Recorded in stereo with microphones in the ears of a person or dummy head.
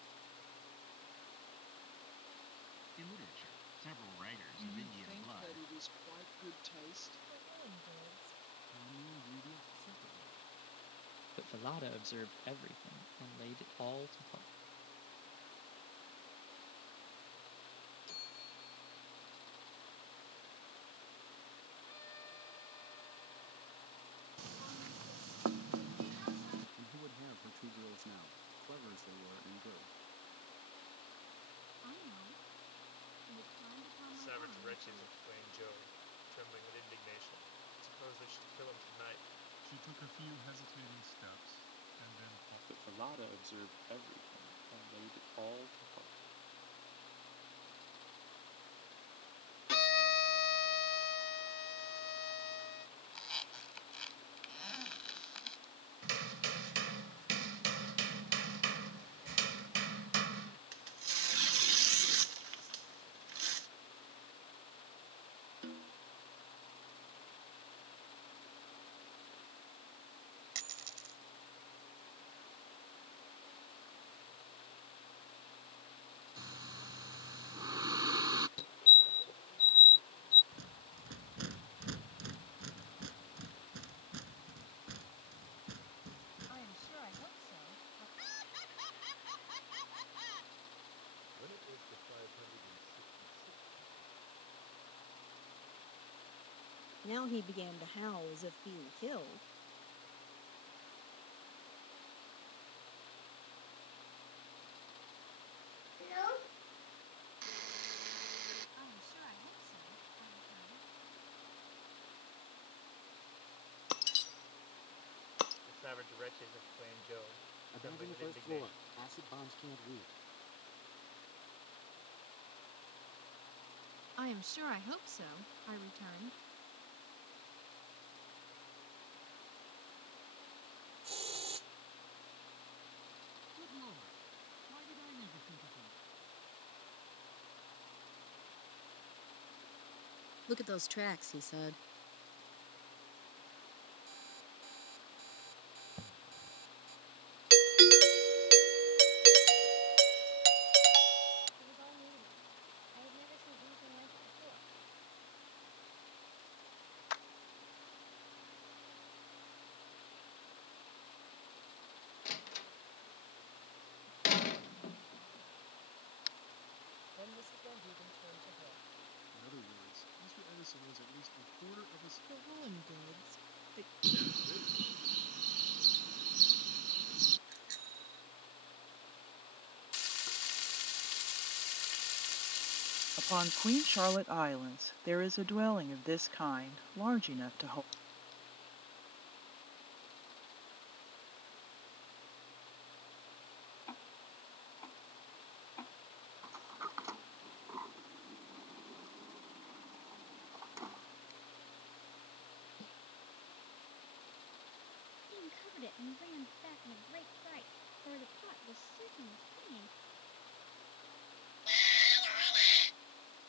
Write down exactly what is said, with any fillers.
In literature, several writers of Indian blood... Do you think that it is quite good taste? How many ingredients separately? But Falada observed everything and laid it all to heart. And who would have her two girls now, clever as they were and good? I know. And it's time to tell my Savage wretches, exclaimed Joe, trembling with indignation. Suppose they should kill him tonight. She took a few hesitating steps, and then paused. But Falada observed everything, and laid it all to heart. Sure, I hope so, but... When it was the five hundred sixty-sixth night... Now he began to howl as if being killed. Hello? I am sure I hope so, I returned. The savage wretches, exclaimed Joe. Abandon the first floor. Acid bombs can't read. I am sure I hope so, I returned. Good Lord, why did I never think of that? Look at those tracks, he said. It was all new to me. I had never seen anything like it before. Then Missus Van Degen turned to him. In other words, Mister Edison was at least a quarter of a... Stolen goods. But... Upon Queen Charlotte Islands, there is a dwelling of this kind, large enough to hold... He uncovered it and ran back in a great fright, for the pot was certainly singing.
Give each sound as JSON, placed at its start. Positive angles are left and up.
{"t": 3.0, "sound": "a man speaking", "side_deg": 0}
{"t": 4.6, "sound": "a woman speaking", "side_deg": 0}
{"t": 7.3, "sound": "a woman speaking", "side_deg": -45}
{"t": 8.7, "sound": "a man speaking", "side_deg": 35}
{"t": 11.4, "sound": "a man speaking", "side_deg": 45}
{"t": 18.1, "sound": "a bell", "side_deg": 55}
{"t": 21.9, "sound": "a violin", "side_deg": 20}
{"t": 24.4, "sound": "knocking", "side_deg": -75}
{"t": 26.8, "sound": "a man speaking", "side_deg": -80}
{"t": 31.8, "sound": "a woman speaking", "side_deg": -65}
{"t": 34.1, "sound": "a man speaking", "side_deg": 80}
{"t": 39.6, "sound": "a man speaking", "side_deg": -75}
{"t": 42.7, "sound": "a man speaking", "side_deg": -40}
{"t": 49.7, "sound": "a violin", "side_deg": 65}
{"t": 53.1, "sound": "a squeak", "side_deg": 5}
{"t": 56.0, "sound": "hammering", "side_deg": -70}
{"t": 60.7, "sound": "tearing paper", "side_deg": -70}
{"t": 65.6, "sound": "a snare drum", "side_deg": -55}
{"t": 70.5, "sound": "a dropped coin", "side_deg": -60}
{"t": 76.4, "sound": "breathing", "side_deg": -25}
{"t": 78.6, "sound": "a fire alarm", "side_deg": 40}
{"t": 80.5, "sound": "a rattle", "side_deg": -80}
{"t": 86.5, "sound": "a woman speaking", "side_deg": 20}
{"t": 88.2, "sound": "laughter", "side_deg": 70}
{"t": 91.4, "sound": "a man speaking", "side_deg": -65}
{"t": 97.0, "sound": "a woman speaking", "side_deg": 30}
{"t": 106.0, "sound": "a child speaking", "side_deg": 50}
{"t": 107.4, "sound": "a buzzer", "side_deg": -45}
{"t": 108.8, "sound": "a woman speaking", "side_deg": -85}
{"t": 113.9, "sound": "breaking glass", "side_deg": 65}
{"t": 115.7, "sound": "a man speaking", "side_deg": -10}
{"t": 117.7, "sound": "a man speaking", "side_deg": 25}
{"t": 124.2, "sound": "a woman speaking", "side_deg": -75}
{"t": 131.0, "sound": "a hiss", "side_deg": -35}
{"t": 133.6, "sound": "a man speaking", "side_deg": -20}
{"t": 140.5, "sound": "a woman speaking", "side_deg": 50}
{"t": 144.1, "sound": "an alarm clock", "side_deg": -85}
{"t": 146.0, "sound": "an explosion", "side_deg": -35}
{"t": 147.5, "sound": "a doorbell", "side_deg": -55}
{"t": 151.6, "sound": "a woman speaking", "side_deg": -40}
{"t": 157.1, "sound": "a clap", "side_deg": 50}
{"t": 162.2, "sound": "a door slam", "side_deg": 50}
{"t": 167.2, "sound": "a woman speaking", "side_deg": -35}
{"t": 169.3, "sound": "a man speaking", "side_deg": 80}
{"t": 172.3, "sound": "a woman speaking", "side_deg": -40}
{"t": 174.0, "sound": "a bird", "side_deg": -45}
{"t": 177.5, "sound": "a bicycle bell", "side_deg": -75}
{"t": 179.9, "sound": "frying", "side_deg": 80}
{"t": 183.2, "sound": "a woman speaking", "side_deg": -15}
{"t": 187.9, "sound": "a crack", "side_deg": 65}
{"t": 193.9, "sound": "ticking", "side_deg": 15}
{"t": 196.4, "sound": "a sliding door", "side_deg": -20}
{"t": 202.8, "sound": "a snare drum", "side_deg": 70}
{"t": 205.3, "sound": "a woman speaking", "side_deg": 45}
{"t": 211.7, "sound": "a shout", "side_deg": 45}